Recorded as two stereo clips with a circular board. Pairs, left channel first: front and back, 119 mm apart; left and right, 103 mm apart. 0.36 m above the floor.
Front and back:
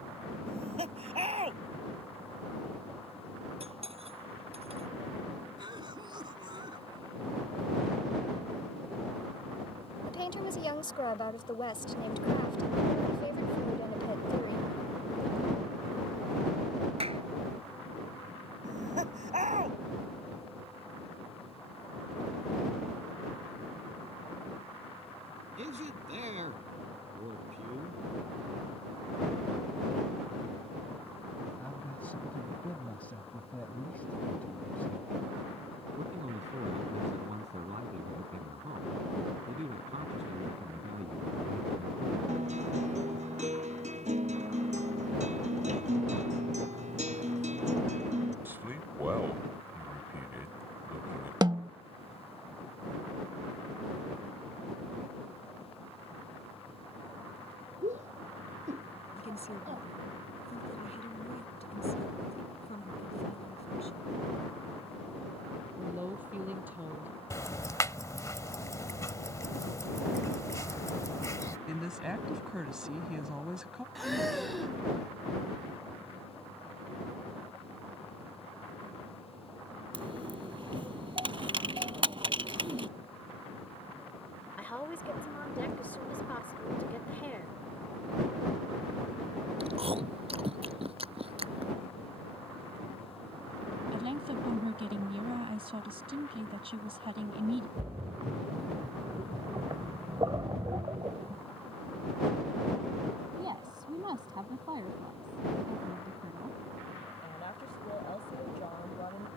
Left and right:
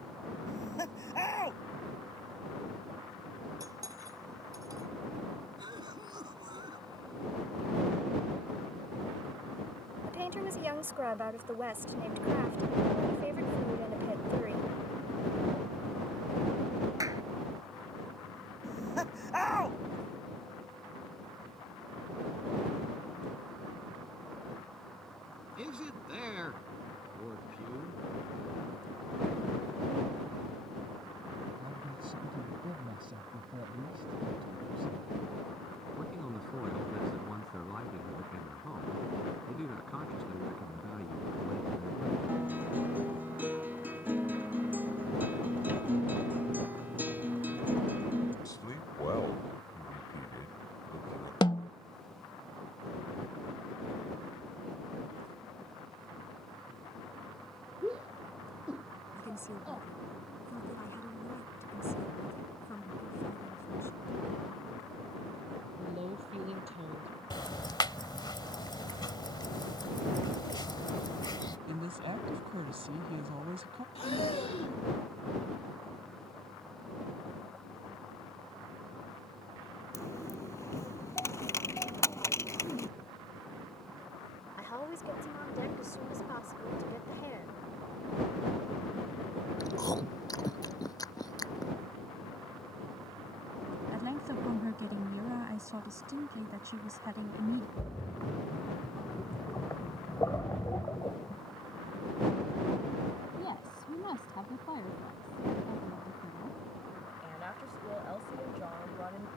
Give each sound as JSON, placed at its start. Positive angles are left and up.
{"t": 0.5, "sound": "laughter", "azimuth_deg": 150}
{"t": 3.6, "sound": "cutlery clinking", "azimuth_deg": -145}
{"t": 5.6, "sound": "a cough", "azimuth_deg": -130}
{"t": 10.1, "sound": "a woman speaking", "azimuth_deg": -30}
{"t": 17.0, "sound": "a clap", "azimuth_deg": -145}
{"t": 18.6, "sound": "laughter", "azimuth_deg": 180}
{"t": 25.6, "sound": "a man speaking", "azimuth_deg": -170}
{"t": 31.6, "sound": "a man speaking", "azimuth_deg": -75}
{"t": 36.0, "sound": "a man speaking", "azimuth_deg": 175}
{"t": 42.3, "sound": "a guitar", "azimuth_deg": -165}
{"t": 48.5, "sound": "a man speaking", "azimuth_deg": 115}
{"t": 51.4, "sound": "a snare drum", "azimuth_deg": 130}
{"t": 57.8, "sound": "a shout", "azimuth_deg": -170}
{"t": 59.1, "sound": "a woman speaking", "azimuth_deg": 25}
{"t": 65.8, "sound": "a woman speaking", "azimuth_deg": -105}
{"t": 67.3, "sound": "ticking", "azimuth_deg": 55}
{"t": 71.7, "sound": "a woman speaking", "azimuth_deg": -95}
{"t": 74.0, "sound": "breathing", "azimuth_deg": 90}
{"t": 79.9, "sound": "a dropped coin", "azimuth_deg": 145}
{"t": 84.6, "sound": "a woman speaking", "azimuth_deg": 60}
{"t": 89.6, "sound": "chewing", "azimuth_deg": 145}
{"t": 93.9, "sound": "a woman speaking", "azimuth_deg": -150}
{"t": 97.8, "sound": "a splash", "azimuth_deg": 140}
{"t": 103.4, "sound": "a woman speaking", "azimuth_deg": 130}
{"t": 107.2, "sound": "a woman speaking", "azimuth_deg": -5}